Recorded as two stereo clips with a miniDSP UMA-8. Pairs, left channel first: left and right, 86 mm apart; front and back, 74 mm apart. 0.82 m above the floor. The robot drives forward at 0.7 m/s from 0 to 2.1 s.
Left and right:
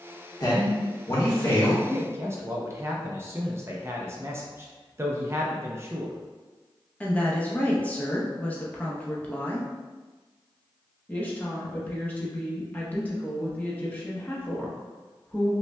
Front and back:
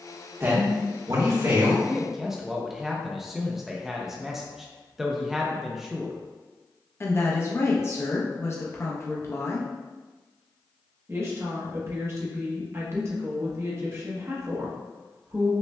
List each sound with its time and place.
0.4 s a man speaking: 125° left, 1.0 m; by 1.8 s 155° left, 1.7 m
1.9 s a man speaking: 60° right, 0.5 m; by 6.2 s 100° right, 0.5 m
7.0 s a woman speaking: 25° left, 0.7 m
11.1 s a woman speaking: 150° left, 0.9 m